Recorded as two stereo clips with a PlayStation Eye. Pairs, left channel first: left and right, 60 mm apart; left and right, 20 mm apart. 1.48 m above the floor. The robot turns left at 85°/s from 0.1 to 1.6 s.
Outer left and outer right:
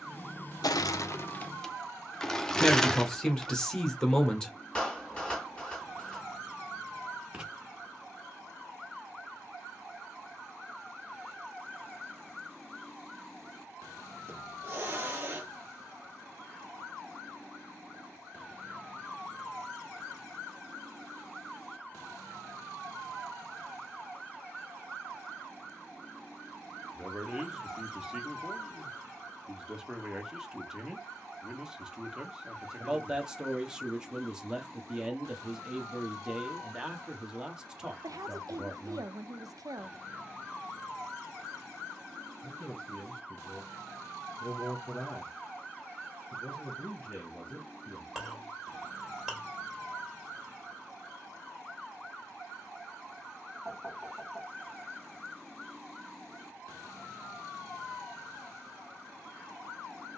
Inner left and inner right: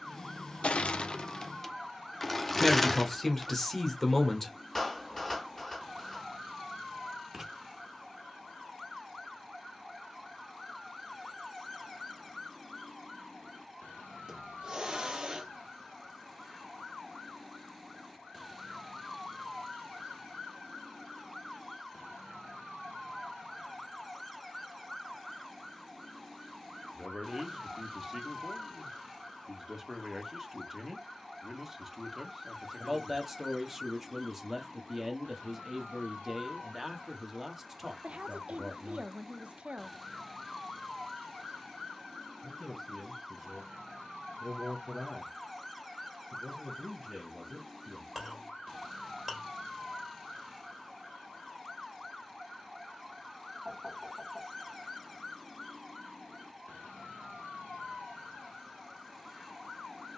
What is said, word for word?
Nervikov seemed to seize the moment. Whatever it is the thief is seeking for, he's desperately anxious to obtain it. Witness his two attempts on consecutive... About that story, Sir Richmond is left at the end of his Avebury day and after his last talk with Doctor Horton. But how did Ava feel when he was killed? I can't see him, he said. No more could I. It wasn't a blue jay, was it? Yes.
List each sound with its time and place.
0.6 s crushing: 85° left, 0.6 m; by 3.5 s 10° left (ahead or behind), 0.6 m
2.6 s a man speaking: 10° left (ahead or behind), 1.5 m
4.8 s a clap: 15° left (ahead or behind), 2.5 m
7.3 s writing: 15° right (ahead or behind), 1.4 m
14.3 s a hiss: 35° right (ahead or behind), 1.4 m
26.9 s a man speaking: 15° right (ahead or behind), 1.2 m
32.8 s a man speaking: 10° right (ahead or behind), 1.1 m
38.0 s a woman speaking: 75° right (ahead or behind), 0.6 m
42.4 s a man speaking: 30° left (ahead or behind), 1.6 m
48.1 s a clink: 5° right (ahead or behind), 1.9 m
53.6 s knocking: 20° left (ahead or behind), 1.7 m